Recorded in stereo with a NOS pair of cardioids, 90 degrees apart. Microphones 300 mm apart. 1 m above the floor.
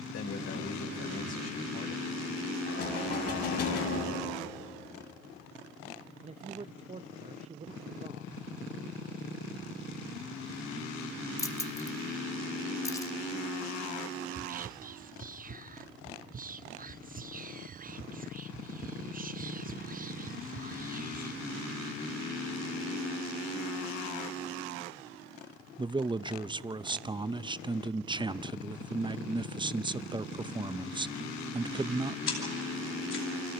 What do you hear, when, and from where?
0.1 s a man speaking: 55° left, 4.5 m
2.7 s knocking: 55° left, 6 m
6.2 s a man speaking: 20° right, 0.6 m
11.4 s keys jangling: 10° left, 0.9 m
14.3 s whispering: 30° right, 0.7 m
25.8 s a man speaking: 15° right, 0.5 m
32.3 s a splash: 40° left, 5 m